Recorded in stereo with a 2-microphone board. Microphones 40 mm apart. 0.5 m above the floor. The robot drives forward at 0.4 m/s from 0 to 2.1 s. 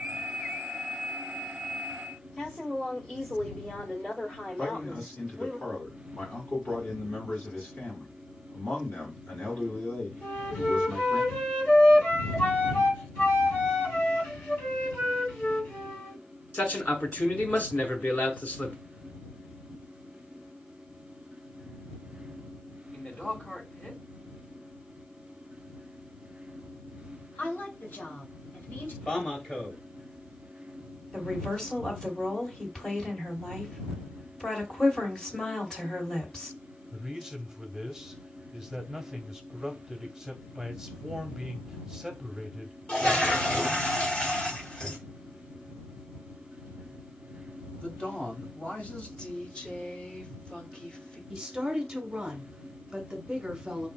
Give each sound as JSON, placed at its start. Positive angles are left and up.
{"t": 2.4, "sound": "a woman speaking", "side_deg": 20, "distance_m": 1.6}
{"t": 4.6, "sound": "a man speaking", "side_deg": 45, "distance_m": 1.8}
{"t": 10.2, "sound": "a flute", "side_deg": 55, "distance_m": 1.3}
{"t": 16.5, "sound": "a man speaking", "side_deg": 55, "distance_m": 1.1}
{"t": 22.9, "sound": "a man speaking", "side_deg": 30, "distance_m": 1.5}
{"t": 27.4, "sound": "a woman speaking", "side_deg": 60, "distance_m": 1.9}
{"t": 29.1, "sound": "a man speaking", "side_deg": 20, "distance_m": 1.0}
{"t": 31.1, "sound": "a woman speaking", "side_deg": 15, "distance_m": 1.7}
{"t": 36.9, "sound": "a man speaking", "side_deg": -10, "distance_m": 0.7}
{"t": 42.9, "sound": "a toilet flushing", "side_deg": 25, "distance_m": 1.1}
{"t": 47.8, "sound": "a man speaking", "side_deg": 40, "distance_m": 0.9}
{"t": 49.2, "sound": "a woman speaking", "side_deg": 25, "distance_m": 1.2}
{"t": 51.3, "sound": "a woman speaking", "side_deg": -20, "distance_m": 0.9}